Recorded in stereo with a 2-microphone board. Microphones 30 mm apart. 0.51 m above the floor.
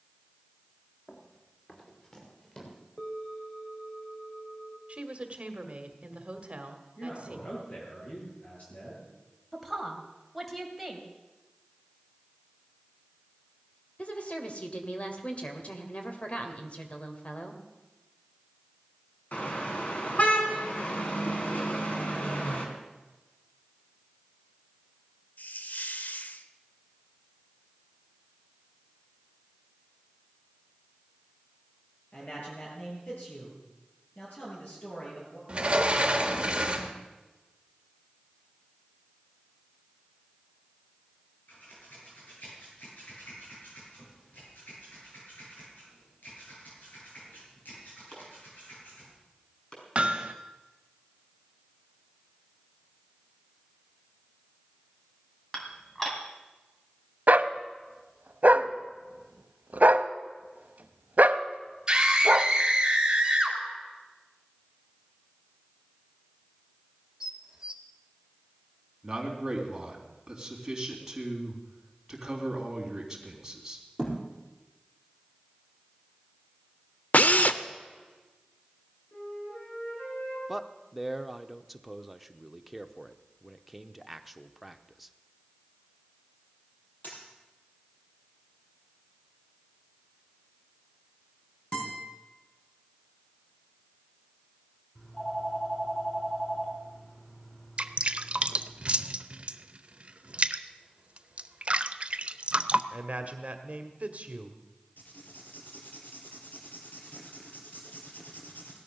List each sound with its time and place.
1.1 s running footsteps: 30° left (ahead or behind), 4 m; by 2.7 s 25° left (ahead or behind), 6.5 m
3.0 s a bell: 25° left (ahead or behind), 2 m
4.9 s a woman speaking: 45° right (ahead or behind), 1.8 m
7.0 s a man speaking: 55° left (ahead or behind), 8.5 m
9.5 s a woman speaking: 5° left (ahead or behind), 3 m
14.0 s a woman speaking: 45° left (ahead or behind), 2 m
19.3 s a car horn: 55° left (ahead or behind), 3 m
25.4 s a hiss: 70° left (ahead or behind), 0.8 m
32.1 s a man speaking: 50° left (ahead or behind), 8.5 m
35.5 s a sliding door: 35° right (ahead or behind), 1.6 m
41.5 s scissors: 85° left, 8.5 m
48.1 s chopping: 30° left (ahead or behind), 6.5 m
50.0 s hammering: 40° right (ahead or behind), 1.1 m
55.5 s dishes clattering: 15° left (ahead or behind), 2.5 m
57.3 s a dog barking: 65° right (ahead or behind), 0.7 m
61.9 s a scream: 25° right (ahead or behind), 3.5 m
67.2 s dishes clattering: 25° right (ahead or behind), 1.1 m
69.0 s a man speaking: 15° right (ahead or behind), 3.5 m
74.0 s a thud: 25° left (ahead or behind), 5 m
77.1 s a drill: 60° left (ahead or behind), 0.7 m
79.1 s a flute: 70° left (ahead or behind), 5.5 m
80.5 s a man speaking: 5° right (ahead or behind), 0.9 m
87.0 s a dropped coin: 65° left (ahead or behind), 4.5 m
91.7 s a guitar: 35° left (ahead or behind), 5 m
95.0 s a phone ringing: 20° left (ahead or behind), 4 m
97.8 s dripping: 40° right (ahead or behind), 0.6 m
102.9 s a man speaking: 55° right (ahead or behind), 1.5 m
105.0 s writing: 75° left (ahead or behind), 3 m